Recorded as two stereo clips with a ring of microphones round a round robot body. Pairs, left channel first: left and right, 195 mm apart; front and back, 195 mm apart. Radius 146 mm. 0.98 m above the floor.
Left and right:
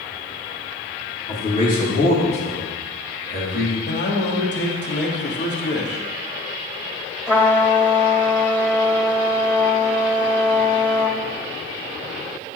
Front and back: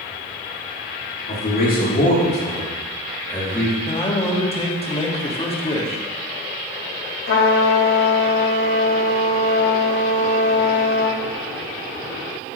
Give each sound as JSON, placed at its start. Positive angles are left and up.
{"t": 1.3, "sound": "a man speaking", "azimuth_deg": 35, "distance_m": 3.0}
{"t": 3.9, "sound": "a man speaking", "azimuth_deg": 60, "distance_m": 1.7}
{"t": 7.3, "sound": "a trumpet", "azimuth_deg": 15, "distance_m": 2.0}